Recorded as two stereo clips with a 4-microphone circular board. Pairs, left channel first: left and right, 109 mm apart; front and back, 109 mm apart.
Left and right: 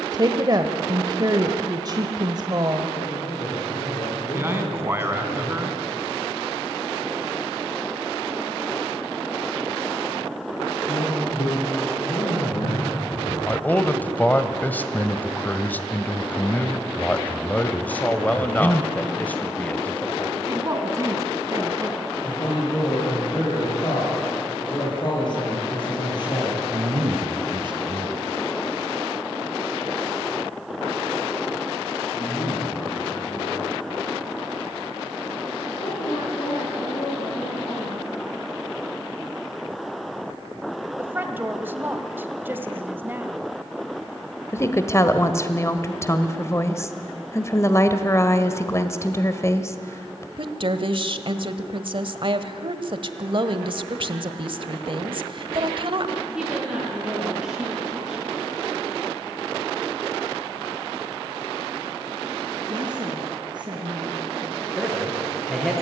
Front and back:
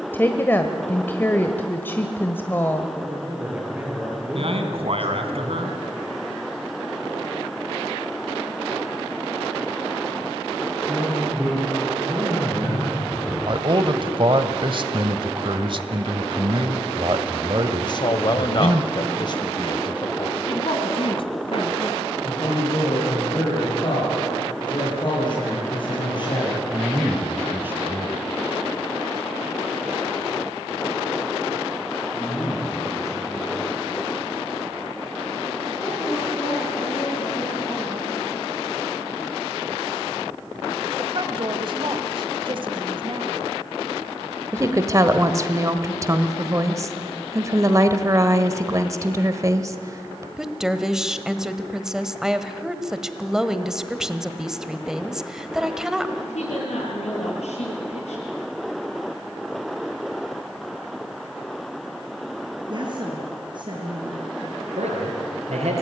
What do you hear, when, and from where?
0.1 s a woman speaking: 65° right, 1.2 m
3.0 s a man speaking: 105° left, 6.5 m
4.3 s a man speaking: 155° right, 2.5 m
10.9 s a man speaking: 110° left, 7 m
13.5 s a man speaking: 160° left, 1.3 m
17.8 s a man speaking: 20° left, 1.7 m
20.5 s a woman speaking: 35° right, 2.5 m
22.2 s a man speaking: 45° left, 8.5 m
26.7 s a man speaking: 115° right, 1.8 m
32.1 s a man speaking: 60° left, 6 m
35.8 s a woman speaking: 80° left, 9.5 m
41.0 s a woman speaking: 160° right, 1.7 m
44.5 s a woman speaking: 135° left, 1.3 m
50.4 s a woman speaking: 95° right, 1.3 m
56.2 s a woman speaking: 5° right, 7.5 m
62.7 s a woman speaking: 135° right, 4.5 m
64.8 s a man speaking: straight behind, 6 m